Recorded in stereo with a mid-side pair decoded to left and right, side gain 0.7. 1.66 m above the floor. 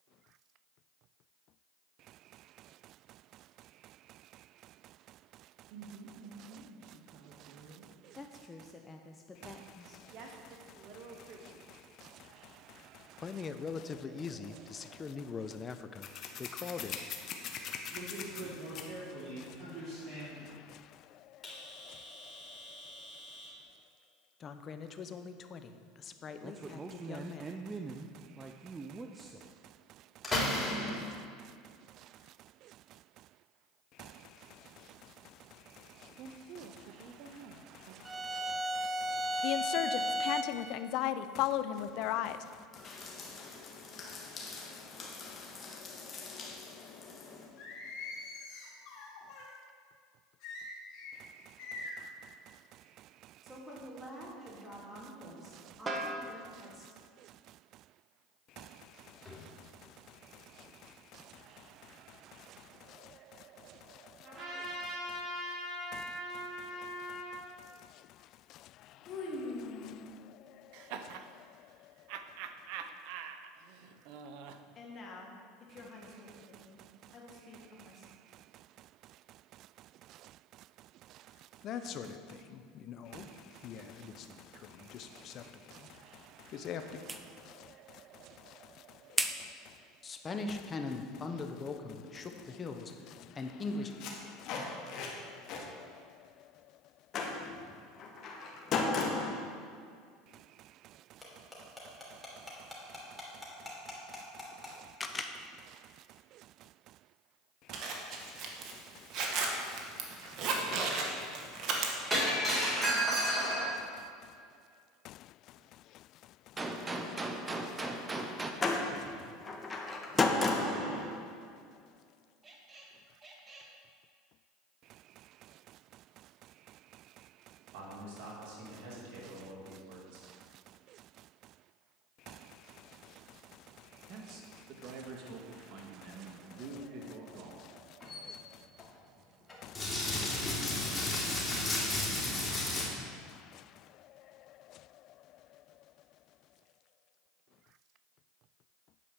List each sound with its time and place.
5.7 s a woman speaking: 65° right, 1.4 m
8.2 s a woman speaking: 20° left, 0.7 m
10.1 s a woman speaking: 55° right, 2.0 m
13.2 s a man speaking: 25° left, 0.6 m
16.0 s scissors: 45° left, 1.1 m
17.9 s a man speaking: 55° right, 4 m
21.4 s a bell: 20° left, 3.5 m
24.4 s a woman speaking: 35° left, 0.8 m
26.4 s a man speaking: 15° right, 0.6 m
30.2 s a door slam: 15° left, 3.5 m
36.2 s a woman speaking: 60° right, 0.7 m
38.0 s a violin: 15° right, 0.6 m
39.4 s a woman speaking: 65° left, 0.6 m
42.7 s dripping: 30° left, 2.0 m
47.6 s singing: 60° left, 2.5 m
53.4 s a woman speaking: 15° right, 3 m
55.9 s a snare drum: 20° right, 1.6 m
59.2 s a drawer: 20° left, 3.5 m
64.2 s a trumpet: 30° right, 4 m
69.0 s a child speaking: 45° left, 2.5 m
70.7 s laughter: 65° right, 0.9 m
74.8 s a woman speaking: 35° left, 1.8 m
81.6 s a man speaking: 45° left, 0.7 m
87.1 s a clap: 10° right, 0.6 m
90.0 s a man speaking: 25° left, 1.1 m
94.0 s tape being pulled: 60° left, 2.0 m
97.1 s a door slam: 45° left, 1.8 m
101.2 s cutlery clinking: 10° left, 3 m
105.0 s a camera shutter: 15° left, 0.8 m
107.7 s a zipper: 50° right, 1.6 m
112.1 s breaking glass: 15° right, 3.5 m
116.6 s a gunshot: 20° right, 1.0 m
118.6 s a door slam: 20° left, 1.4 m
122.4 s a squeak: 25° right, 1.6 m
127.7 s a man speaking: 65° right, 2.5 m
134.1 s a man speaking: 55° right, 1.8 m
138.0 s a squeak: 10° left, 2.5 m
139.8 s crumpling: 15° left, 3.5 m